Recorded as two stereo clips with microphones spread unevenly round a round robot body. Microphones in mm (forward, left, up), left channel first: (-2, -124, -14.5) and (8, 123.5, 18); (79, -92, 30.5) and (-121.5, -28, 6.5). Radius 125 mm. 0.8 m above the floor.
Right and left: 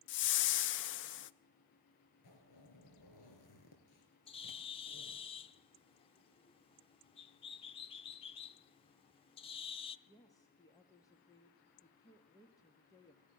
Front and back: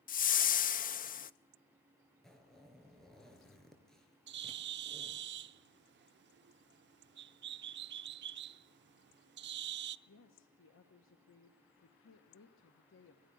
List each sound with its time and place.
0.1 s a whoosh: 70° right, 0.6 m
2.2 s a zipper: 105° right, 4.5 m
4.3 s a bird: 165° right, 0.6 m
10.1 s a woman speaking: 25° right, 1.2 m